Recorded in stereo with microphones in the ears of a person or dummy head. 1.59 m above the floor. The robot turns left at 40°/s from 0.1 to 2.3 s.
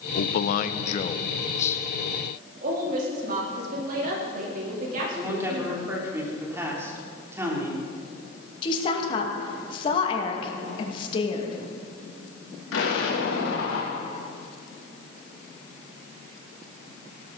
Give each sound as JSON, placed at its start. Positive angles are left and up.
{"t": 0.1, "sound": "a man speaking", "azimuth_deg": 80, "distance_m": 0.8}
{"t": 2.6, "sound": "a woman speaking", "side_deg": -55, "distance_m": 4.0}
{"t": 5.1, "sound": "a man speaking", "side_deg": -15, "distance_m": 3.5}
{"t": 8.6, "sound": "a woman speaking", "side_deg": 30, "distance_m": 2.5}
{"t": 12.7, "sound": "an explosion", "side_deg": 85, "distance_m": 3.0}